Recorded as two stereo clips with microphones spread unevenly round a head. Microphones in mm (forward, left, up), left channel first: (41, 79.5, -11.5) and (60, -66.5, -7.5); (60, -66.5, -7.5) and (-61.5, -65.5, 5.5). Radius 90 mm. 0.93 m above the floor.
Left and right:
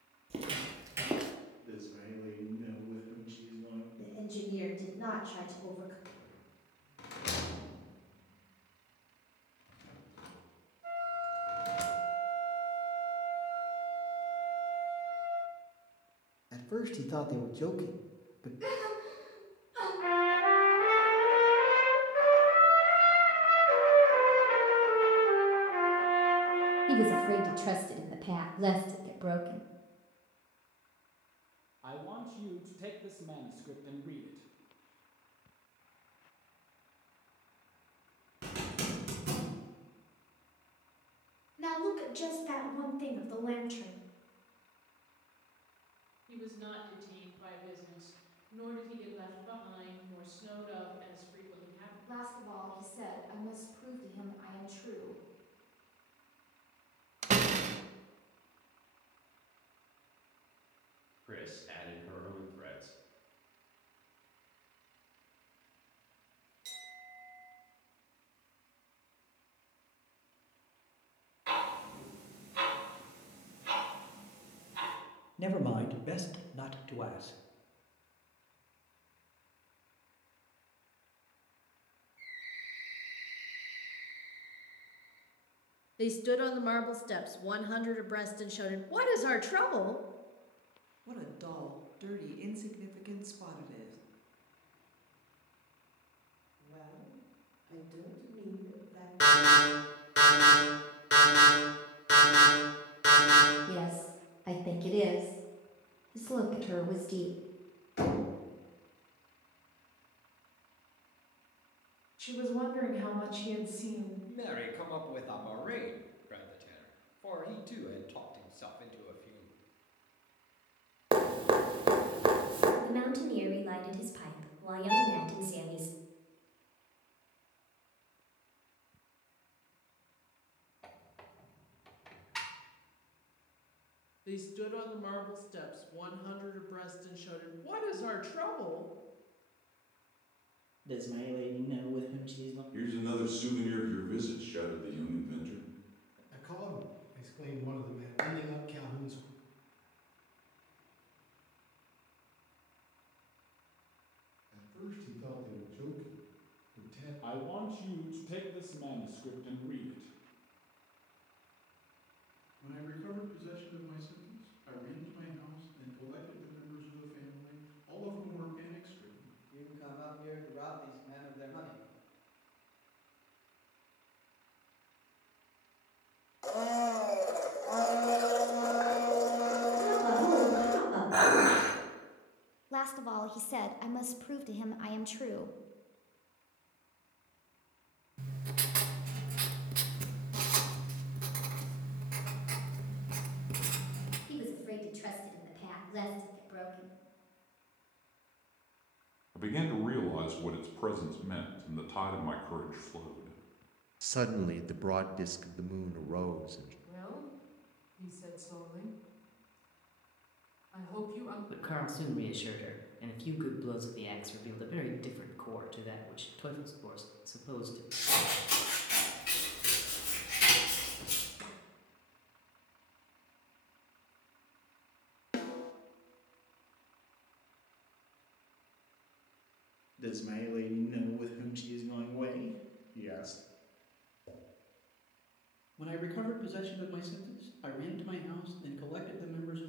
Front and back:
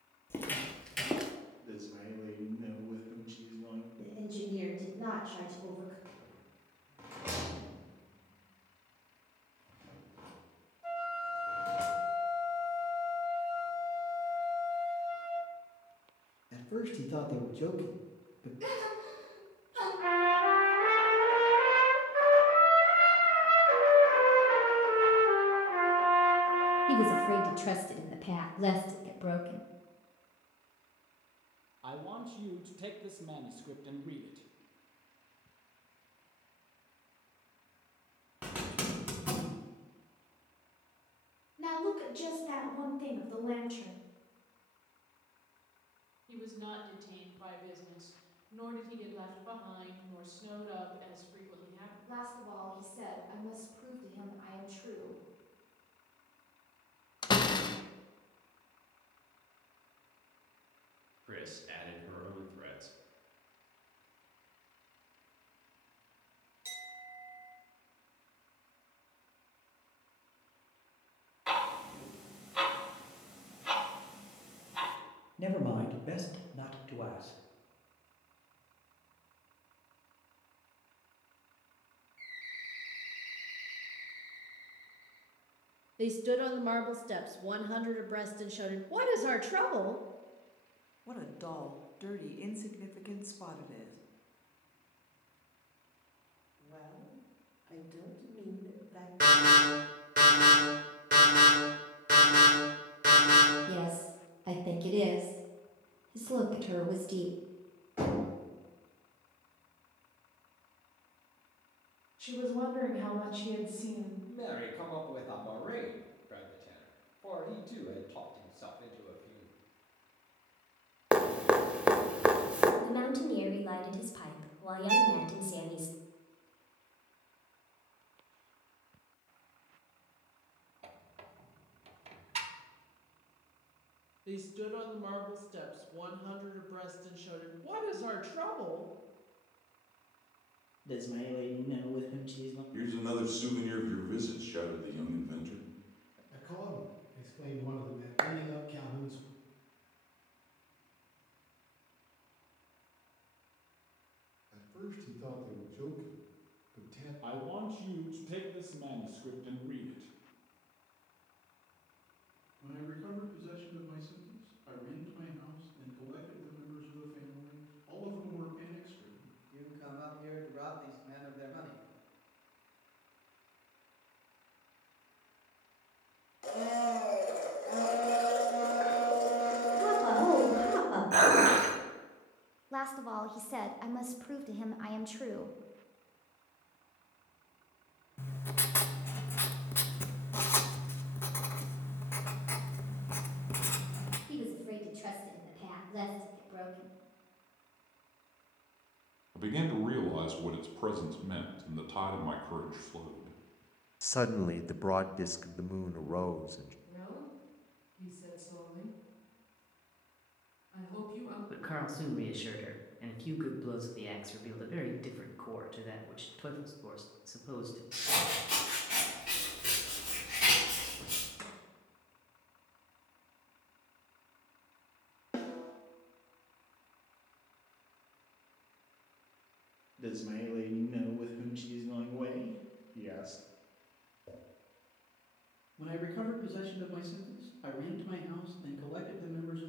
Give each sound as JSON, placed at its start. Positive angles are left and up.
{"t": 0.3, "sound": "footsteps", "azimuth_deg": -70, "distance_m": 1.2}
{"t": 1.6, "sound": "a man speaking", "azimuth_deg": -120, "distance_m": 1.7}
{"t": 4.0, "sound": "a woman speaking", "azimuth_deg": 110, "distance_m": 2.0}
{"t": 6.0, "sound": "a rattle", "azimuth_deg": 100, "distance_m": 0.9}
{"t": 10.8, "sound": "a flute", "azimuth_deg": -90, "distance_m": 1.8}
{"t": 16.5, "sound": "a man speaking", "azimuth_deg": 35, "distance_m": 1.1}
{"t": 18.6, "sound": "a gasp", "azimuth_deg": -170, "distance_m": 2.5}
{"t": 20.0, "sound": "a trumpet", "azimuth_deg": 150, "distance_m": 2.0}
{"t": 26.9, "sound": "a woman speaking", "azimuth_deg": -25, "distance_m": 0.6}
{"t": 31.8, "sound": "a man speaking", "azimuth_deg": -150, "distance_m": 0.6}
{"t": 38.4, "sound": "a zipper", "azimuth_deg": -105, "distance_m": 3.0}
{"t": 41.6, "sound": "a woman speaking", "azimuth_deg": 60, "distance_m": 2.5}
{"t": 46.3, "sound": "a woman speaking", "azimuth_deg": -120, "distance_m": 3.5}
{"t": 52.1, "sound": "a woman speaking", "azimuth_deg": 130, "distance_m": 2.5}
{"t": 57.2, "sound": "a door slam", "azimuth_deg": -45, "distance_m": 0.6}
{"t": 61.3, "sound": "a man speaking", "azimuth_deg": 180, "distance_m": 1.4}
{"t": 66.7, "sound": "a clink", "azimuth_deg": -110, "distance_m": 3.0}
{"t": 71.5, "sound": "ticking", "azimuth_deg": -95, "distance_m": 1.6}
{"t": 75.4, "sound": "a man speaking", "azimuth_deg": 50, "distance_m": 1.1}
{"t": 82.2, "sound": "a bird", "azimuth_deg": -160, "distance_m": 2.0}
{"t": 86.0, "sound": "a woman speaking", "azimuth_deg": 130, "distance_m": 0.5}
{"t": 91.1, "sound": "a woman speaking", "azimuth_deg": -70, "distance_m": 1.2}
{"t": 96.6, "sound": "a woman speaking", "azimuth_deg": -100, "distance_m": 3.0}
{"t": 99.2, "sound": "an alarm", "azimuth_deg": 130, "distance_m": 2.5}
{"t": 103.7, "sound": "a woman speaking", "azimuth_deg": 175, "distance_m": 0.8}
{"t": 108.0, "sound": "knocking", "azimuth_deg": 100, "distance_m": 3.0}
{"t": 112.2, "sound": "a woman speaking", "azimuth_deg": 85, "distance_m": 4.0}
{"t": 114.3, "sound": "a man speaking", "azimuth_deg": 70, "distance_m": 1.3}
{"t": 121.1, "sound": "dripping", "azimuth_deg": -115, "distance_m": 0.8}
{"t": 122.8, "sound": "a woman speaking", "azimuth_deg": -55, "distance_m": 1.7}
{"t": 124.9, "sound": "a violin", "azimuth_deg": 175, "distance_m": 0.6}
{"t": 130.8, "sound": "a squeak", "azimuth_deg": -175, "distance_m": 0.6}
{"t": 134.3, "sound": "a woman speaking", "azimuth_deg": 130, "distance_m": 0.9}
{"t": 140.8, "sound": "a man speaking", "azimuth_deg": -35, "distance_m": 1.0}
{"t": 142.7, "sound": "a man speaking", "azimuth_deg": -115, "distance_m": 2.5}
{"t": 146.3, "sound": "a man speaking", "azimuth_deg": 75, "distance_m": 3.0}
{"t": 148.2, "sound": "a clap", "azimuth_deg": -135, "distance_m": 0.6}
{"t": 154.5, "sound": "a man speaking", "azimuth_deg": -120, "distance_m": 3.5}
{"t": 157.2, "sound": "a man speaking", "azimuth_deg": 145, "distance_m": 0.8}
{"t": 162.6, "sound": "a man speaking", "azimuth_deg": 100, "distance_m": 3.0}
{"t": 169.5, "sound": "a man speaking", "azimuth_deg": 155, "distance_m": 1.7}
{"t": 176.4, "sound": "a blender", "azimuth_deg": 30, "distance_m": 0.8}
{"t": 179.8, "sound": "a woman speaking", "azimuth_deg": -105, "distance_m": 3.0}
{"t": 181.1, "sound": "dishes clattering", "azimuth_deg": -160, "distance_m": 1.2}
{"t": 182.7, "sound": "a woman speaking", "azimuth_deg": 85, "distance_m": 0.5}
{"t": 188.2, "sound": "writing", "azimuth_deg": -65, "distance_m": 0.7}
{"t": 194.3, "sound": "a woman speaking", "azimuth_deg": 110, "distance_m": 2.0}
{"t": 199.3, "sound": "a man speaking", "azimuth_deg": 155, "distance_m": 0.9}
{"t": 204.0, "sound": "a man speaking", "azimuth_deg": -65, "distance_m": 0.5}
{"t": 206.8, "sound": "a woman speaking", "azimuth_deg": 25, "distance_m": 2.5}
{"t": 211.5, "sound": "a man speaking", "azimuth_deg": 75, "distance_m": 1.1}
{"t": 217.9, "sound": "scissors", "azimuth_deg": 95, "distance_m": 3.0}
{"t": 221.4, "sound": "chopping", "azimuth_deg": -120, "distance_m": 3.5}
{"t": 225.3, "sound": "a snare drum", "azimuth_deg": 75, "distance_m": 0.7}
{"t": 230.0, "sound": "a man speaking", "azimuth_deg": 90, "distance_m": 1.2}
{"t": 234.3, "sound": "a drawer", "azimuth_deg": 70, "distance_m": 1.7}
{"t": 235.8, "sound": "a man speaking", "azimuth_deg": 55, "distance_m": 1.6}